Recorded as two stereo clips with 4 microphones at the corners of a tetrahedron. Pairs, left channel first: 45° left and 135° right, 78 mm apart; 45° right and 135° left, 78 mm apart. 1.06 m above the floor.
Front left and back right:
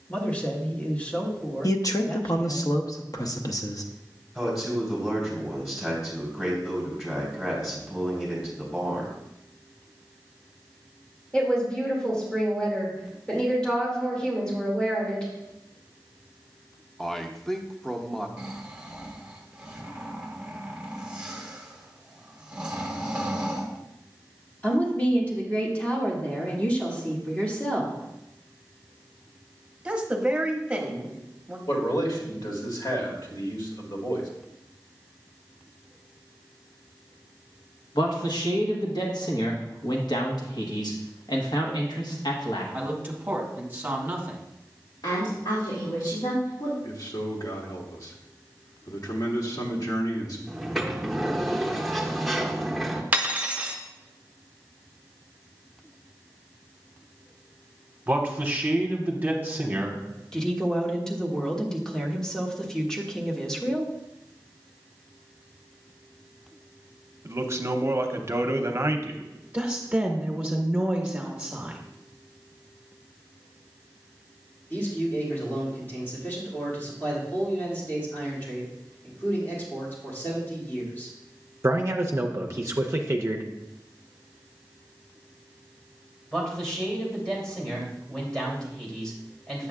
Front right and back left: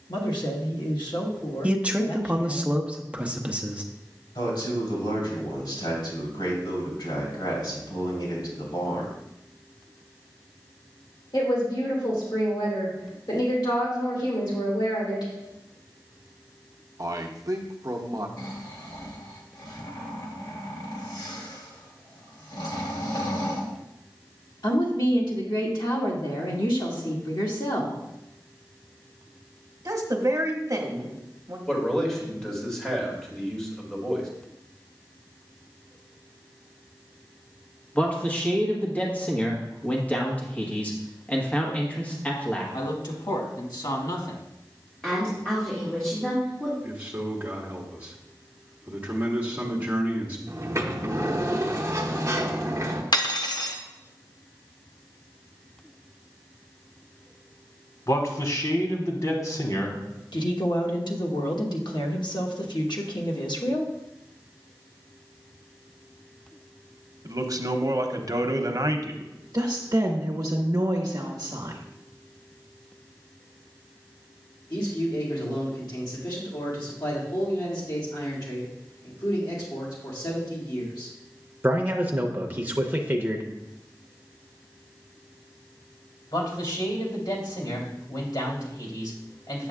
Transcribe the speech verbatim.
He had tripped upon the slopes of precipices. But the shade of the dead singer went down to Hades and found entrance at last. I looked to port and saw nothing. But the shade of the dead singer... Did he go out into the world and declare himself the future king of Israel? It looks no more like a dodo than I do. Just then there was a noise outside. These few acres alone contain sufficient ore to supply the whole United States iron trade, including exports, for seventy years. Drawing out his notebook, he swiftly figured, But the shade of the dead singer went down to Hades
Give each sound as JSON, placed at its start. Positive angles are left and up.
{"t": 0.1, "sound": "a man speaking", "azimuth_deg": -25, "distance_m": 1.3}
{"t": 1.6, "sound": "a man speaking", "azimuth_deg": 65, "distance_m": 0.7}
{"t": 4.3, "sound": "a man speaking", "azimuth_deg": -45, "distance_m": 3.0}
{"t": 11.3, "sound": "a woman speaking", "azimuth_deg": -35, "distance_m": 2.0}
{"t": 17.0, "sound": "a man speaking", "azimuth_deg": 130, "distance_m": 0.7}
{"t": 18.4, "sound": "snoring", "azimuth_deg": -60, "distance_m": 1.1}
{"t": 24.6, "sound": "a woman speaking", "azimuth_deg": -25, "distance_m": 2.0}
{"t": 29.9, "sound": "a woman speaking", "azimuth_deg": 150, "distance_m": 1.1}
{"t": 31.7, "sound": "a man speaking", "azimuth_deg": 35, "distance_m": 2.0}
{"t": 38.0, "sound": "a man speaking", "azimuth_deg": 25, "distance_m": 1.2}
{"t": 42.7, "sound": "a man speaking", "azimuth_deg": -70, "distance_m": 1.4}
{"t": 45.0, "sound": "a woman speaking", "azimuth_deg": 35, "distance_m": 2.0}
{"t": 46.8, "sound": "a man speaking", "azimuth_deg": 65, "distance_m": 1.1}
{"t": 50.5, "sound": "a sliding door", "azimuth_deg": 135, "distance_m": 0.7}
{"t": 53.1, "sound": "cutlery clinking", "azimuth_deg": -65, "distance_m": 0.6}
{"t": 58.1, "sound": "a man speaking", "azimuth_deg": -75, "distance_m": 1.2}
{"t": 60.3, "sound": "a woman speaking", "azimuth_deg": -35, "distance_m": 1.1}
{"t": 67.2, "sound": "a man speaking", "azimuth_deg": 170, "distance_m": 0.7}
{"t": 69.5, "sound": "a woman speaking", "azimuth_deg": 155, "distance_m": 0.9}
{"t": 74.7, "sound": "a man speaking", "azimuth_deg": -20, "distance_m": 1.6}
{"t": 81.6, "sound": "a man speaking", "azimuth_deg": -170, "distance_m": 0.5}
{"t": 86.3, "sound": "a man speaking", "azimuth_deg": -35, "distance_m": 2.5}